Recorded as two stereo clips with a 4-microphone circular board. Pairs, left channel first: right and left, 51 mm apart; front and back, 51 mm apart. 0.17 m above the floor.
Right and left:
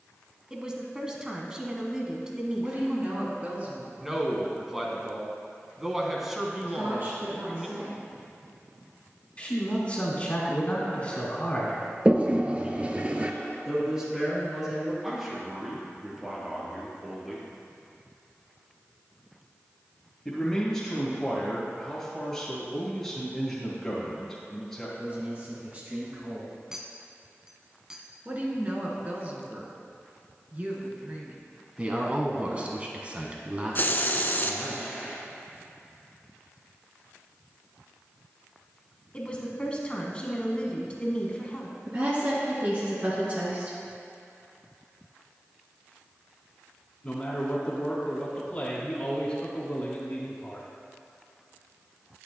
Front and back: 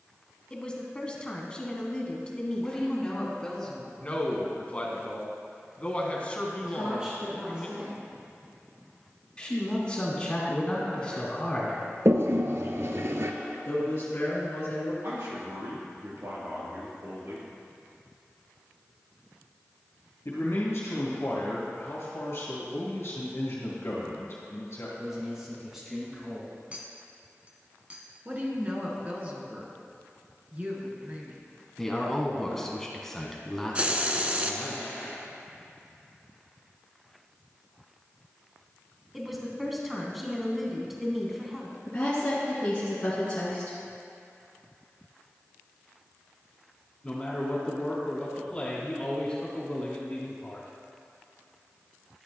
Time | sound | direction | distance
0.5 | a woman speaking | 35° left | 1.0 m
2.6 | a woman speaking | 65° left | 1.7 m
4.0 | a man speaking | 15° left | 1.2 m
6.7 | a woman speaking | 115° left | 1.8 m
9.4 | a man speaking | 55° right | 1.9 m
12.1 | a toilet flushing | 155° left | 0.6 m
13.7 | a man speaking | 20° left | 2 m
15.0 | a man speaking | 170° left | 3 m
20.2 | a man speaking | 10° right | 2.5 m
25.0 | a man speaking | 100° left | 1.5 m
26.7 | a clink | 155° left | 0.9 m
28.2 | a woman speaking | 130° left | 1.5 m
31.8 | a man speaking | 70° left | 1.1 m
33.8 | a hiss | 125° right | 0.6 m
39.1 | a woman speaking | 90° right | 1.1 m
41.9 | a woman speaking | 60° left | 1.6 m
47.0 | a man speaking | 45° right | 1.7 m